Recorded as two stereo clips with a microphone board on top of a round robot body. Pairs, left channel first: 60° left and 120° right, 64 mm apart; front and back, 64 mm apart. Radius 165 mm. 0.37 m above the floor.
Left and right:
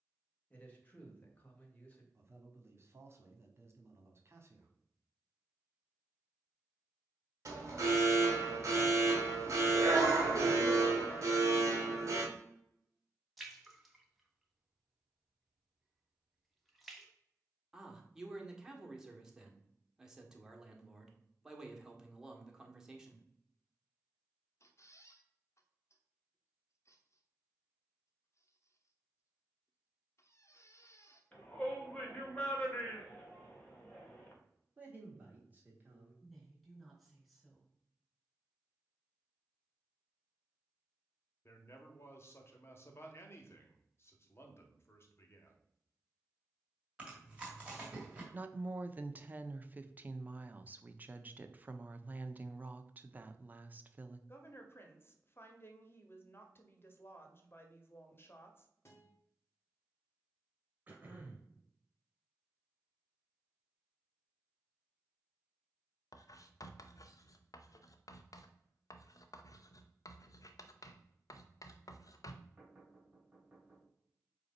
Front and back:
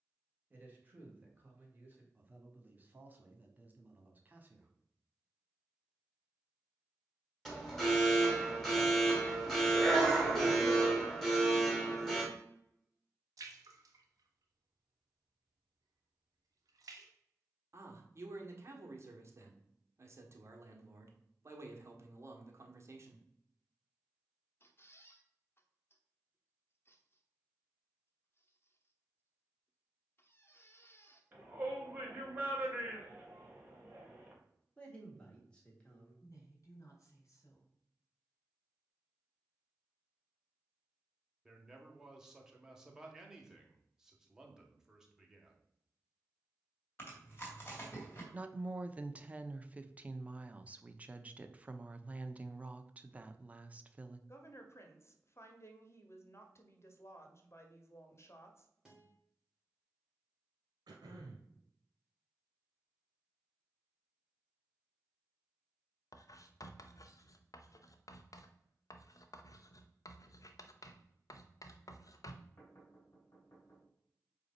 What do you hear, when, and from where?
0.5 s a man speaking: 125° left, 1.9 m
2.1 s a man speaking: 130° right, 1.8 m
7.5 s an alarm: 85° right, 1.9 m
13.4 s a splash: 150° left, 1.1 m
17.7 s a man speaking: 160° left, 1.7 m
24.6 s a squeak: 40° left, 1.1 m
31.3 s a shout: 130° left, 2 m
34.8 s a man speaking: 65° right, 1.9 m
36.2 s a woman speaking: 35° right, 3 m
41.5 s a man speaking: 100° left, 1.5 m
47.0 s chewing: 50° right, 2.5 m
48.3 s a woman speaking: 140° right, 0.8 m
54.3 s a woman speaking: 25° left, 1.4 m
58.9 s a guitar: 100° left, 1.8 m
60.9 s throat clearing: 175° left, 1.4 m
66.1 s writing: 30° left, 0.6 m
72.6 s knocking: 45° right, 3 m